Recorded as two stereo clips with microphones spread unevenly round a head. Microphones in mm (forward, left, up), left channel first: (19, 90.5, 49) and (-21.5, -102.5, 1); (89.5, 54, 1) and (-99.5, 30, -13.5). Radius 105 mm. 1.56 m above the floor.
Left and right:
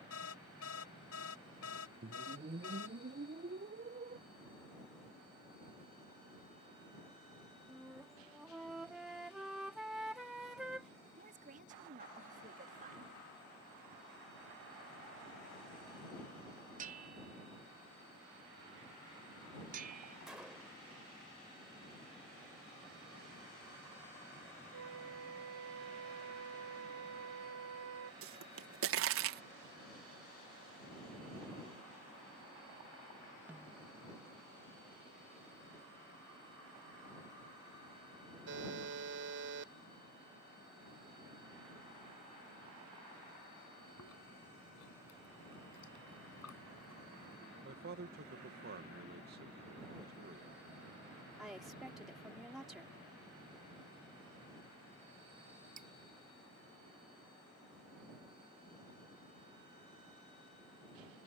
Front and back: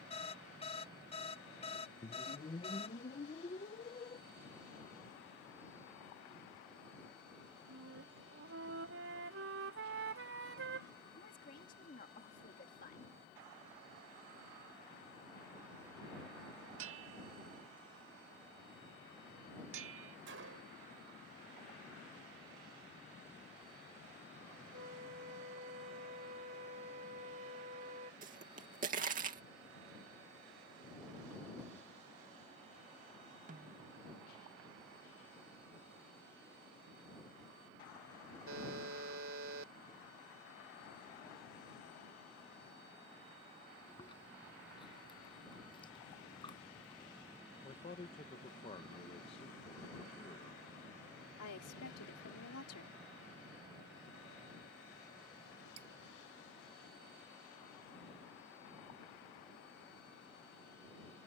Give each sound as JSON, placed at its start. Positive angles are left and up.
{"t": 0.1, "sound": "an alarm", "azimuth_deg": 65}
{"t": 2.0, "sound": "a whoosh", "azimuth_deg": -45}
{"t": 7.7, "sound": "a flute", "azimuth_deg": 170}
{"t": 11.2, "sound": "a woman speaking", "azimuth_deg": -50}
{"t": 16.8, "sound": "a bell", "azimuth_deg": -155}
{"t": 20.3, "sound": "a gunshot", "azimuth_deg": 170}
{"t": 24.7, "sound": "a flute", "azimuth_deg": -115}
{"t": 28.2, "sound": "a pop", "azimuth_deg": -115}
{"t": 33.5, "sound": "a snare drum", "azimuth_deg": 160}
{"t": 38.5, "sound": "a buzzer", "azimuth_deg": -135}
{"t": 43.9, "sound": "chewing", "azimuth_deg": 70}
{"t": 47.6, "sound": "a man speaking", "azimuth_deg": -55}
{"t": 51.4, "sound": "a woman speaking", "azimuth_deg": -15}
{"t": 55.8, "sound": "dripping", "azimuth_deg": -155}